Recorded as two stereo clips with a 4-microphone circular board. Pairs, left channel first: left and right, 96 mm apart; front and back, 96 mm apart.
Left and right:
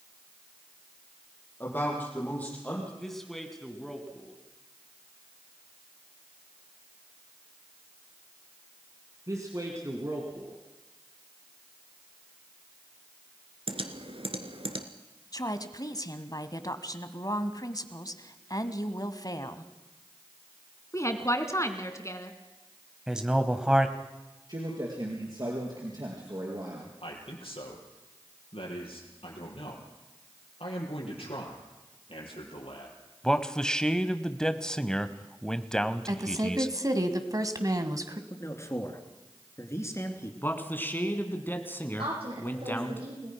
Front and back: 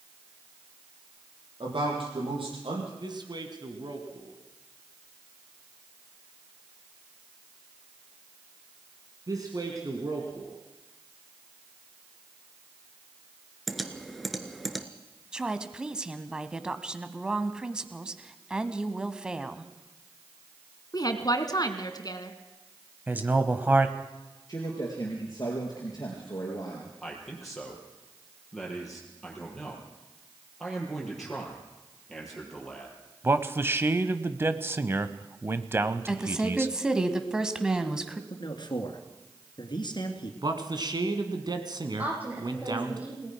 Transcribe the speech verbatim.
About the most un- This way to the whirlpool. This way to the whirlpool. Try to please him by the adoption of wrong principles, and you will fail. We had quite a time there together. His noble heart. She looked at him in silent contempt for a while. I think so. That is, I don't know. I am going to try, answered the lad. But the shade of the dead singer went down to Hades. At the sacred city, the first man was crippled. Note four. The stampede. But the shade of the dead singer went down to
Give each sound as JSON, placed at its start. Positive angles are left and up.
{"t": 1.6, "sound": "a man speaking", "azimuth_deg": 160, "distance_m": 8.0}
{"t": 3.0, "sound": "a man speaking", "azimuth_deg": 175, "distance_m": 2.5}
{"t": 9.3, "sound": "a man speaking", "azimuth_deg": -140, "distance_m": 2.5}
{"t": 13.7, "sound": "typing on a keyboard", "azimuth_deg": -90, "distance_m": 1.5}
{"t": 15.3, "sound": "a woman speaking", "azimuth_deg": 105, "distance_m": 1.3}
{"t": 20.9, "sound": "a woman speaking", "azimuth_deg": 40, "distance_m": 1.9}
{"t": 23.1, "sound": "a man speaking", "azimuth_deg": -160, "distance_m": 1.5}
{"t": 24.5, "sound": "a man speaking", "azimuth_deg": -50, "distance_m": 4.0}
{"t": 27.0, "sound": "a man speaking", "azimuth_deg": 90, "distance_m": 5.5}
{"t": 33.2, "sound": "a man speaking", "azimuth_deg": 165, "distance_m": 1.0}
{"t": 36.1, "sound": "a woman speaking", "azimuth_deg": -100, "distance_m": 1.7}
{"t": 38.3, "sound": "a man speaking", "azimuth_deg": 35, "distance_m": 3.0}
{"t": 40.4, "sound": "a man speaking", "azimuth_deg": 155, "distance_m": 2.5}
{"t": 42.0, "sound": "a woman speaking", "azimuth_deg": -105, "distance_m": 8.5}